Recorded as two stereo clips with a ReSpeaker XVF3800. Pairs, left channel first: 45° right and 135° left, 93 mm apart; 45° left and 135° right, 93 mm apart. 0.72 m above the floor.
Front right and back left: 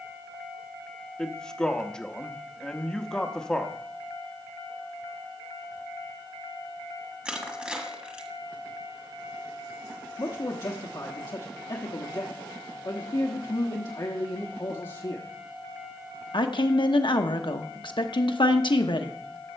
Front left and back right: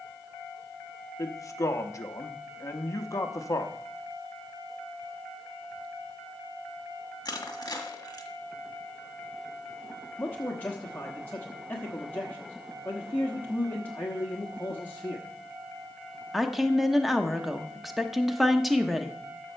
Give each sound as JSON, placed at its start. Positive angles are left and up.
{"t": 1.2, "sound": "a man speaking", "azimuth_deg": 30, "distance_m": 0.9}
{"t": 7.2, "sound": "crushing", "azimuth_deg": 60, "distance_m": 1.4}
{"t": 10.2, "sound": "a man speaking", "azimuth_deg": -20, "distance_m": 1.1}
{"t": 16.3, "sound": "a woman speaking", "azimuth_deg": -45, "distance_m": 0.9}